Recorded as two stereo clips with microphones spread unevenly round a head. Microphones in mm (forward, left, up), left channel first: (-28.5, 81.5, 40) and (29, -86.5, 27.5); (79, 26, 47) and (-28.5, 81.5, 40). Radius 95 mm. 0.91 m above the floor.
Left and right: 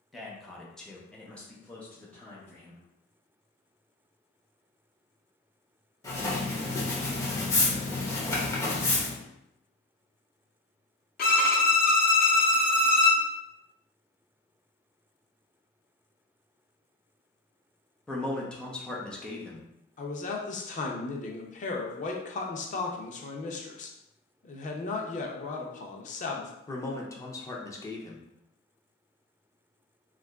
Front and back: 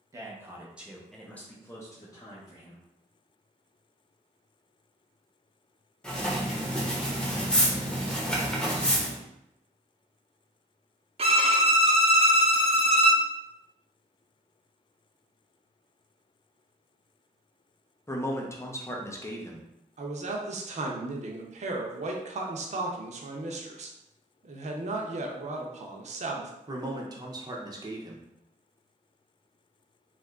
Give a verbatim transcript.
Dad caught it too, and it must be close to the time for him. For a moment, Tom's heart misgave him. I was at this time knitting a pair of white cotton stockings for my mistress, and had not yet wrought upon a Sabbath. For a moment, Tom's heart misgave him.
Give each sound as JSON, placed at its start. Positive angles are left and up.
{"t": 0.1, "sound": "a man speaking", "azimuth_deg": -155, "distance_m": 0.9}
{"t": 6.0, "sound": "writing", "azimuth_deg": 50, "distance_m": 0.7}
{"t": 11.2, "sound": "a violin", "azimuth_deg": 135, "distance_m": 0.8}
{"t": 18.1, "sound": "a man speaking", "azimuth_deg": 20, "distance_m": 0.7}
{"t": 20.0, "sound": "a man speaking", "azimuth_deg": 155, "distance_m": 0.6}
{"t": 26.7, "sound": "a man speaking", "azimuth_deg": 180, "distance_m": 0.6}